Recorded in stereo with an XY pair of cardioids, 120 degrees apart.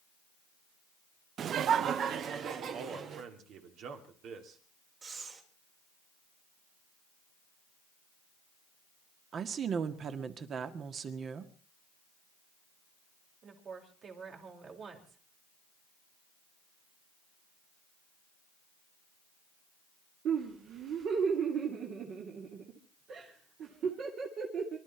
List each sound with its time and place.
1.4 s laughter: 50° right, 0.6 m; by 3.3 s 60° right, 3 m
2.7 s a man speaking: 70° right, 3 m
5.0 s breathing: 45° right, 3 m
9.3 s a woman speaking: 45° right, 1.8 m
13.4 s a woman speaking: 50° right, 5 m
20.2 s laughter: 55° right, 3 m